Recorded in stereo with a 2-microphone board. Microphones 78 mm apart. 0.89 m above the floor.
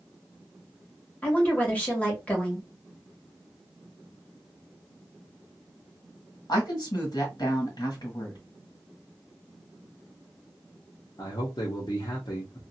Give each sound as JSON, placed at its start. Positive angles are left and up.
{"t": 1.2, "sound": "a woman speaking", "side_deg": 20, "distance_m": 1.6}
{"t": 6.5, "sound": "a woman speaking", "side_deg": 60, "distance_m": 1.7}
{"t": 11.2, "sound": "a man speaking", "side_deg": 65, "distance_m": 0.9}